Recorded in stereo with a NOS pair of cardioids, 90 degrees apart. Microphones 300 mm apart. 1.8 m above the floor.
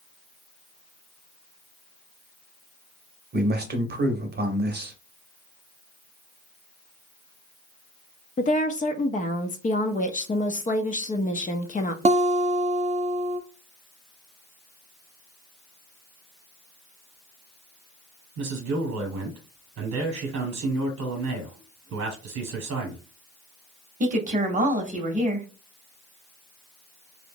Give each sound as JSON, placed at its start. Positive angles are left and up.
{"t": 3.3, "sound": "a man speaking", "azimuth_deg": -35, "distance_m": 0.9}
{"t": 8.4, "sound": "a woman speaking", "azimuth_deg": 30, "distance_m": 0.6}
{"t": 12.1, "sound": "a guitar", "azimuth_deg": -25, "distance_m": 0.5}
{"t": 18.4, "sound": "a man speaking", "azimuth_deg": -60, "distance_m": 1.1}
{"t": 24.0, "sound": "a woman speaking", "azimuth_deg": -25, "distance_m": 0.9}